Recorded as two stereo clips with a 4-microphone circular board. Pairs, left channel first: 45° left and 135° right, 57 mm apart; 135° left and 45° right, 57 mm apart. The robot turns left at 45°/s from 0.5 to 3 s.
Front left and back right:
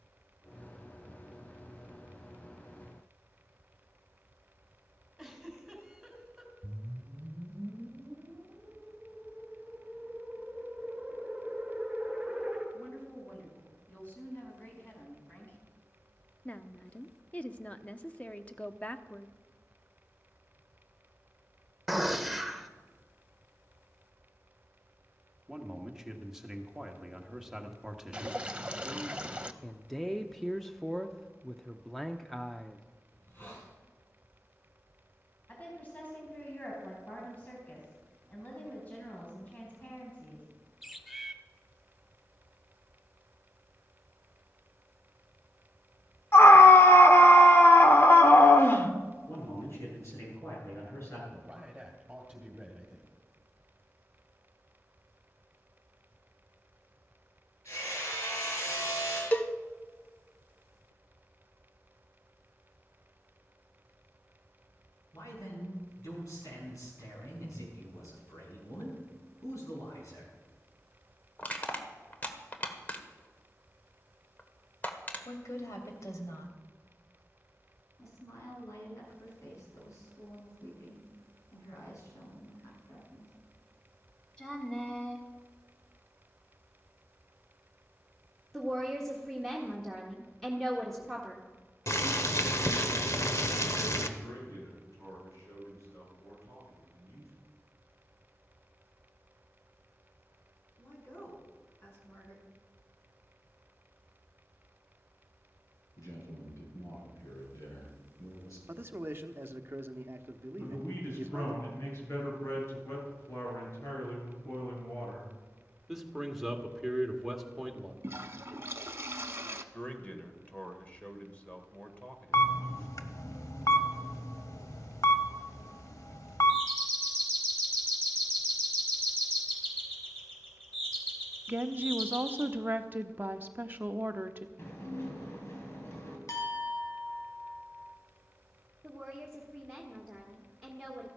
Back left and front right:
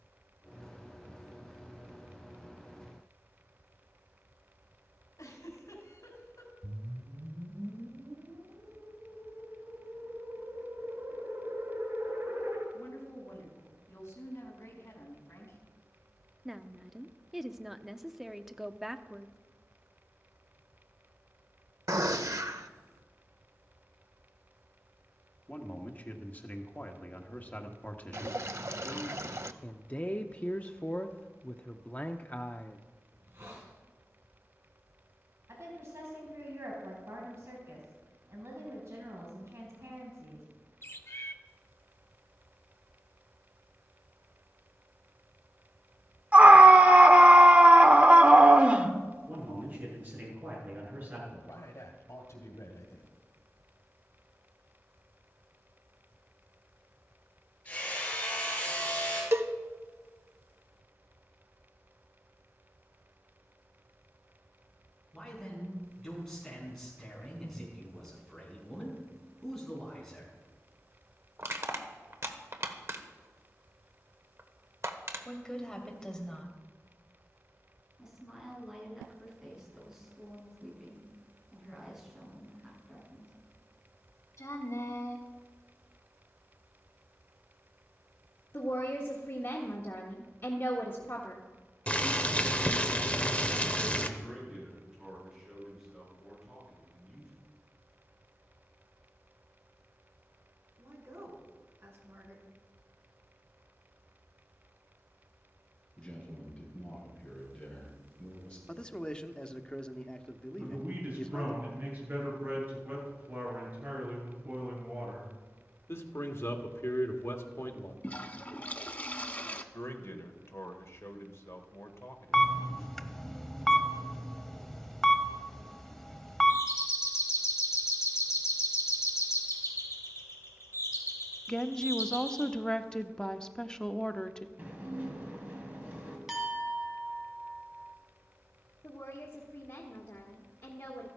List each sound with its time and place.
5.2 s a giggle: 135° left, 3 m
6.6 s a whoosh: 65° right, 3 m
12.7 s a woman speaking: 100° left, 4.5 m
16.4 s a woman speaking: 35° left, 0.6 m
21.9 s a gunshot: 45° right, 0.8 m
25.5 s a man speaking: 150° left, 1.3 m
28.1 s dripping: 70° right, 0.6 m
29.6 s a man speaking: 130° left, 0.6 m
33.1 s a hiss: 5° right, 4.5 m
35.5 s a woman speaking: 15° right, 3.5 m
40.8 s a bird: 140° left, 0.8 m
46.3 s a scream: 10° left, 1.3 m
49.3 s a man speaking: 10° left, 8 m
51.3 s a man speaking: 145° left, 2.5 m
57.6 s hammering: 70° left, 6 m
59.3 s a cowbell: 10° right, 0.7 m
65.1 s a man speaking: 50° left, 6 m
71.4 s crushing: 10° right, 1.2 m
75.2 s a woman speaking: 55° left, 2.5 m
78.0 s a woman speaking: 35° left, 6 m
84.4 s a woman speaking: 120° left, 3.5 m
88.5 s a woman speaking: 130° left, 1.5 m
91.9 s boiling: 70° left, 1.1 m
94.2 s a man speaking: 30° left, 8.5 m
100.8 s a woman speaking: 5° right, 5 m
106.0 s a man speaking: 60° left, 7.5 m
108.7 s a man speaking: 155° right, 0.8 m
110.6 s a man speaking: 10° left, 8 m
115.9 s a man speaking: 140° left, 1.7 m
118.0 s a toilet flushing: 170° right, 0.8 m
119.7 s a man speaking: 110° left, 1.8 m
122.3 s a camera shutter: 50° left, 0.8 m
126.5 s a doorbell: 120° left, 4 m
131.5 s a woman speaking: 155° right, 0.7 m
134.6 s dishes clattering: 10° left, 3 m
136.3 s a clink: 40° left, 3.5 m
138.8 s a woman speaking: 145° left, 1.7 m